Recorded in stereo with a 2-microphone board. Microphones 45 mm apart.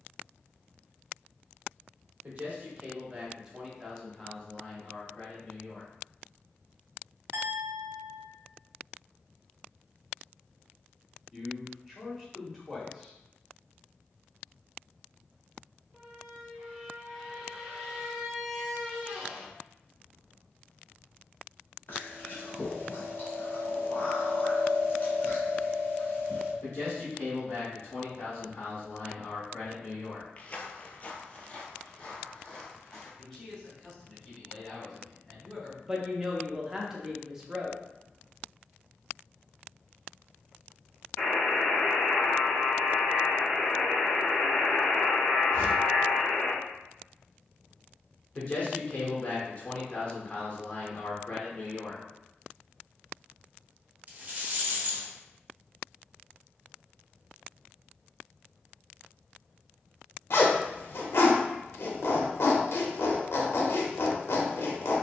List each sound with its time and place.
2.2 s a man speaking: 35° right (ahead or behind), 1.4 m; by 5.9 s 40° left (ahead or behind), 1.3 m
7.3 s a clink: 50° right (ahead or behind), 1.4 m
11.3 s a man speaking: centre (ahead or behind), 1.2 m
15.9 s a squeak: 10° right (ahead or behind), 0.8 m
21.9 s chewing: 45° left (ahead or behind), 1.2 m
26.6 s a man speaking: 40° left (ahead or behind), 1.9 m
30.4 s footsteps: 30° left (ahead or behind), 0.6 m; by 33.1 s 15° left (ahead or behind), 1.7 m
33.2 s a man speaking: 15° left (ahead or behind), 1.9 m
35.8 s a woman speaking: 10° right (ahead or behind), 0.7 m
41.2 s a buzzer: 30° left (ahead or behind), 1.3 m
45.5 s a whoosh: 25° left (ahead or behind), 1.9 m
48.4 s a man speaking: 30° left (ahead or behind), 1.0 m
54.1 s a rattle: 35° right (ahead or behind), 0.9 m
60.3 s a zipper: 70° left (ahead or behind), 0.7 m